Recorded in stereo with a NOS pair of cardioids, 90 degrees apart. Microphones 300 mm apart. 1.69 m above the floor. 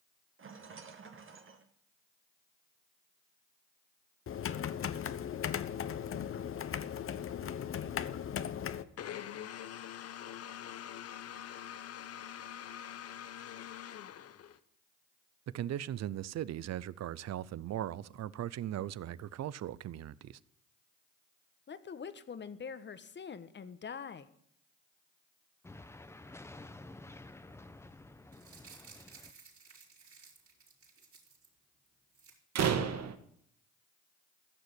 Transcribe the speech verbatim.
The conditions in the cities as regards health and morals are approaching those of agricultural communities. Let the witch woman bear her sin and die.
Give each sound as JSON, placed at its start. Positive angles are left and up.
{"t": 0.4, "sound": "a rattle", "azimuth_deg": -45, "distance_m": 2.0}
{"t": 4.3, "sound": "typing on a keyboard", "azimuth_deg": 45, "distance_m": 1.0}
{"t": 9.0, "sound": "a blender", "azimuth_deg": 60, "distance_m": 1.0}
{"t": 15.5, "sound": "a man speaking", "azimuth_deg": -65, "distance_m": 0.7}
{"t": 21.7, "sound": "a woman speaking", "azimuth_deg": 40, "distance_m": 1.3}
{"t": 25.6, "sound": "an explosion", "azimuth_deg": 10, "distance_m": 1.0}
{"t": 28.3, "sound": "crumpling", "azimuth_deg": -50, "distance_m": 5.0}
{"t": 32.5, "sound": "a door slam", "azimuth_deg": -70, "distance_m": 1.5}